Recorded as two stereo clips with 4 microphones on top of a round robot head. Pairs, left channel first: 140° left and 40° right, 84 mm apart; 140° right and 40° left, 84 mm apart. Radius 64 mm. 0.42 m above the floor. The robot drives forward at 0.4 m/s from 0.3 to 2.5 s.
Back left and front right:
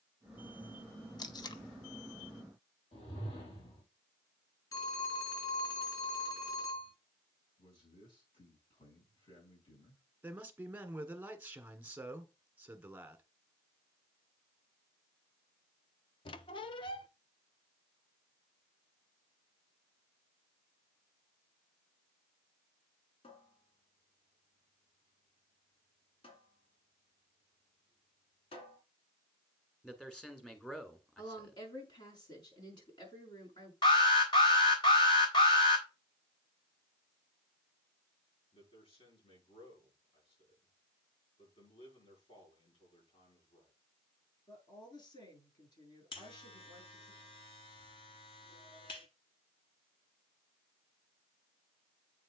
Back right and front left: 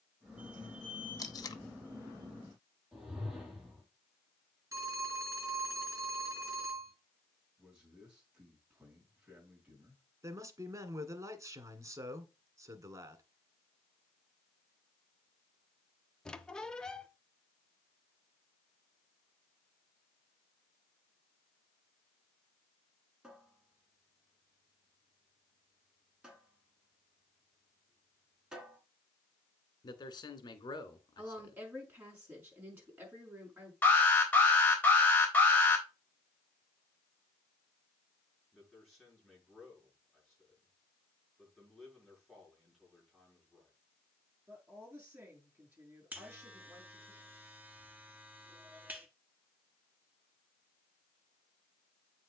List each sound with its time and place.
1.2 s tape being pulled: 175° left, 0.8 m
2.9 s a whoosh: 125° left, 5.5 m
4.7 s a phone ringing: 90° left, 4.5 m
7.6 s a man speaking: 115° left, 5 m
10.2 s a man speaking: 20° left, 1.6 m
16.2 s a squeak: 140° left, 0.8 m
23.2 s a cupboard door: 120° left, 2.5 m
29.8 s a man speaking: 140° right, 1.9 m
31.2 s a woman speaking: 105° left, 4.5 m
33.8 s an alarm: 150° left, 4 m
38.5 s a man speaking: 130° left, 7 m
44.5 s a woman speaking: 105° left, 6.5 m
46.1 s a buzzer: 110° left, 1.1 m